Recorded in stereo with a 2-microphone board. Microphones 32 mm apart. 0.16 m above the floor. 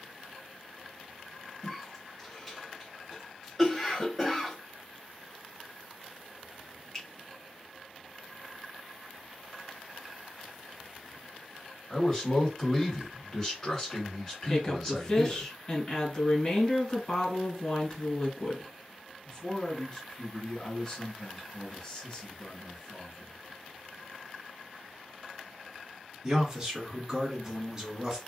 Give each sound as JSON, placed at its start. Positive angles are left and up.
{"t": 1.6, "sound": "a cough", "side_deg": 5, "distance_m": 1.8}
{"t": 6.9, "sound": "a finger snap", "side_deg": 15, "distance_m": 1.0}
{"t": 11.9, "sound": "a man speaking", "side_deg": 20, "distance_m": 1.7}
{"t": 14.4, "sound": "a woman speaking", "side_deg": 30, "distance_m": 1.7}
{"t": 19.2, "sound": "a man speaking", "side_deg": 20, "distance_m": 1.6}
{"t": 26.2, "sound": "a man speaking", "side_deg": -10, "distance_m": 1.8}